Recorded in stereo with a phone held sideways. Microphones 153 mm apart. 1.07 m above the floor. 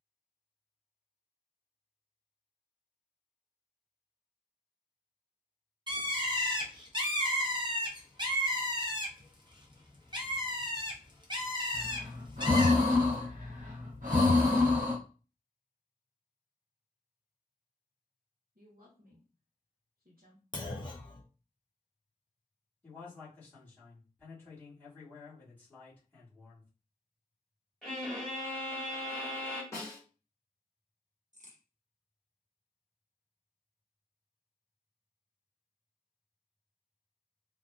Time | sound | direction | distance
5.9 | a bird | 30° right (ahead or behind) | 0.5 m
11.7 | breathing | 60° right (ahead or behind) | 0.9 m
18.6 | a woman speaking | 80° right | 0.7 m
20.5 | a clunk | 30° left (ahead or behind) | 0.7 m
22.8 | a man speaking | 10° left (ahead or behind) | 1.6 m
27.8 | a violin | centre (ahead or behind) | 1.7 m
29.7 | a snare drum | 20° left (ahead or behind) | 1.5 m
31.3 | a crack | 55° right (ahead or behind) | 0.8 m